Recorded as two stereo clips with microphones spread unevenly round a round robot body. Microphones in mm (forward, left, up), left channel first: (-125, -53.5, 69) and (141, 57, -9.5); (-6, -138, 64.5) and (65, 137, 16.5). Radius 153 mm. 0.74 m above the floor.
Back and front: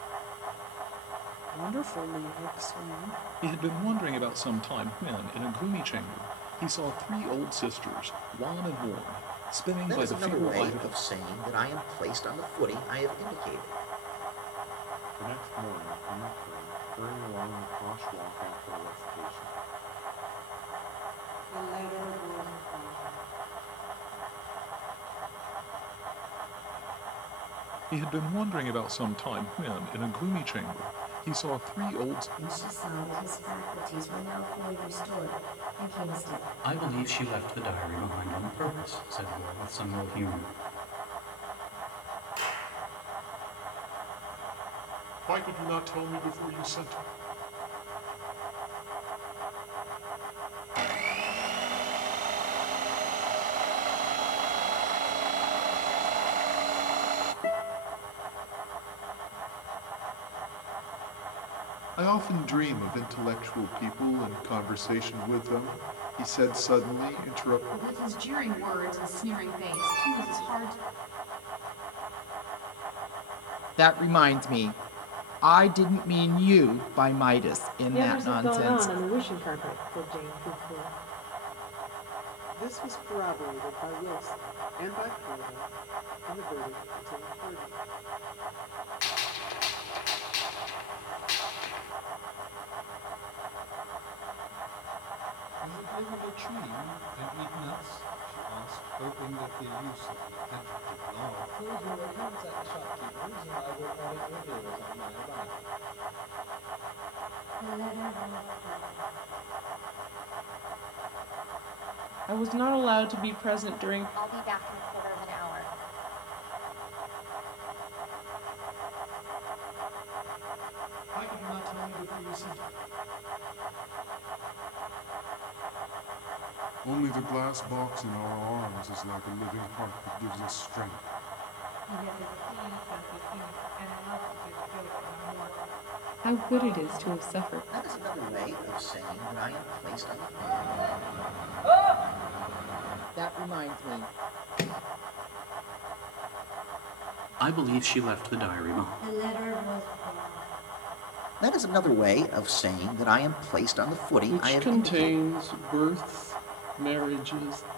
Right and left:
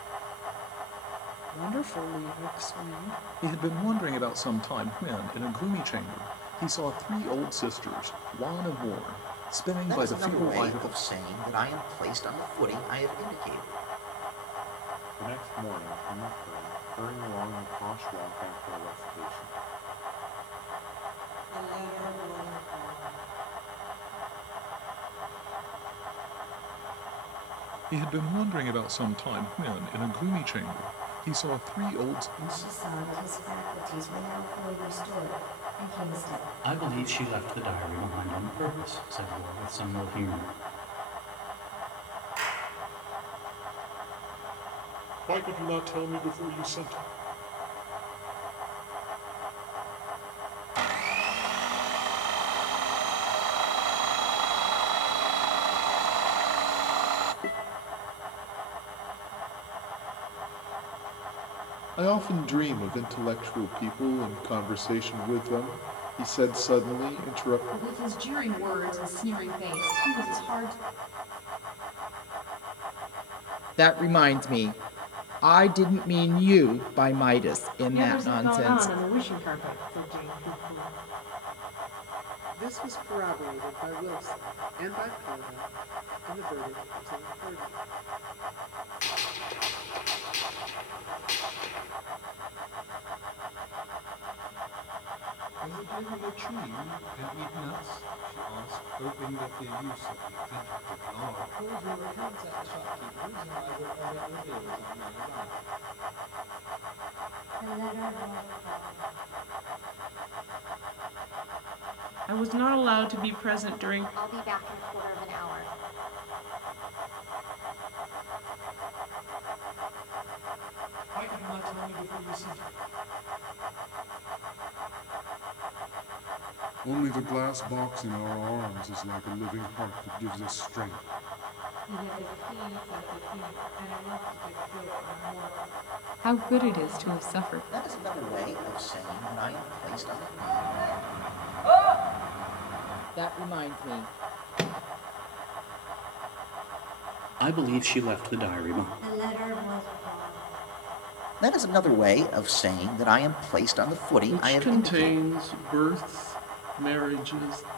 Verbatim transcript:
Wonderfully explained. He had been wondering about some time when, in a gloomy chamber, he saw three old sisters, wan and worn, spinning by the feeble light of the... saying that I am placed on the footing I have indicated. The next morning, I met her, hurrying along the posh walk after the recitation. He had been wondering about some time when, in a gloomy chamber, he saw three old... And she saw that his faculties were now fully restored, and came a step. I believe she left the diary behind on purpose, said Ward with some real humor. Why could you not tell me before you sent it? I often dream of intellectual people and conversation with them, he said suddenly, interrupting. With his jeering words and sneering face, he was as hard to... That reminds me, I didn't mean you by Midas in that nonsense. This was corroborated by Wilson and by Porter, and the verdict was unheard of. Was it ever a tree and eat nuts? She asked, hoping that the use of the tentative law. Whose were accounts at the shopkeepers, and I will order the bills on my arrival. I was not allowed to be present during... I'll be back in a quarter of an hour. Why did you not tell me before you sent it? Only the glass box in our arms is like a living heart that gives us strength. How good it is to have suffered. That is another way of saying that I am placed on the footing. Ah! That reminds me. I believe she left the diary behind. The letter was wrong. That is another way of saying that I am placed on the footing I have indicated. Which contains births, marriages,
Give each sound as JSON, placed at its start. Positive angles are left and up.
{"t": 1.5, "sound": "a woman speaking", "azimuth_deg": -45, "distance_m": 1.7}
{"t": 3.4, "sound": "a man speaking", "azimuth_deg": -20, "distance_m": 1.5}
{"t": 9.9, "sound": "a man speaking", "azimuth_deg": 70, "distance_m": 1.7}
{"t": 15.2, "sound": "a man speaking", "azimuth_deg": -35, "distance_m": 1.8}
{"t": 21.5, "sound": "a woman speaking", "azimuth_deg": 105, "distance_m": 7.5}
{"t": 27.9, "sound": "a man speaking", "azimuth_deg": 100, "distance_m": 0.6}
{"t": 32.4, "sound": "a woman speaking", "azimuth_deg": 65, "distance_m": 9.0}
{"t": 36.6, "sound": "a man speaking", "azimuth_deg": 140, "distance_m": 3.5}
{"t": 42.4, "sound": "a clap", "azimuth_deg": 95, "distance_m": 7.5}
{"t": 45.3, "sound": "a man speaking", "azimuth_deg": 15, "distance_m": 2.5}
{"t": 50.8, "sound": "a blender", "azimuth_deg": 95, "distance_m": 0.7}
{"t": 57.4, "sound": "a guitar", "azimuth_deg": -165, "distance_m": 1.1}
{"t": 62.0, "sound": "a man speaking", "azimuth_deg": 180, "distance_m": 1.6}
{"t": 67.7, "sound": "a woman speaking", "azimuth_deg": 0, "distance_m": 6.5}
{"t": 69.7, "sound": "an alarm", "azimuth_deg": 65, "distance_m": 5.0}
{"t": 73.8, "sound": "a woman speaking", "azimuth_deg": -155, "distance_m": 0.8}
{"t": 77.9, "sound": "a woman speaking", "azimuth_deg": -80, "distance_m": 1.8}
{"t": 82.6, "sound": "a woman speaking", "azimuth_deg": 130, "distance_m": 1.9}
{"t": 89.0, "sound": "a gunshot", "azimuth_deg": -170, "distance_m": 1.5}
{"t": 95.6, "sound": "a man speaking", "azimuth_deg": -20, "distance_m": 6.5}
{"t": 101.6, "sound": "a man speaking", "azimuth_deg": 125, "distance_m": 3.5}
{"t": 107.6, "sound": "a woman speaking", "azimuth_deg": 90, "distance_m": 5.0}
{"t": 112.3, "sound": "a woman speaking", "azimuth_deg": 85, "distance_m": 1.4}
{"t": 114.2, "sound": "a woman speaking", "azimuth_deg": -145, "distance_m": 2.0}
{"t": 121.2, "sound": "a man speaking", "azimuth_deg": 70, "distance_m": 8.0}
{"t": 126.8, "sound": "a man speaking", "azimuth_deg": -160, "distance_m": 1.9}
{"t": 131.9, "sound": "a woman speaking", "azimuth_deg": 0, "distance_m": 8.5}
{"t": 136.2, "sound": "a woman speaking", "azimuth_deg": -85, "distance_m": 1.2}
{"t": 137.7, "sound": "a man speaking", "azimuth_deg": -35, "distance_m": 6.5}
{"t": 140.4, "sound": "a shout", "azimuth_deg": 95, "distance_m": 3.5}
{"t": 143.2, "sound": "a woman speaking", "azimuth_deg": -30, "distance_m": 1.1}
{"t": 144.6, "sound": "a microwave", "azimuth_deg": 140, "distance_m": 0.6}
{"t": 147.4, "sound": "a man speaking", "azimuth_deg": 25, "distance_m": 1.8}
{"t": 149.0, "sound": "a woman speaking", "azimuth_deg": 80, "distance_m": 7.5}
{"t": 151.4, "sound": "a man speaking", "azimuth_deg": -120, "distance_m": 1.3}
{"t": 154.3, "sound": "a woman speaking", "azimuth_deg": 75, "distance_m": 1.5}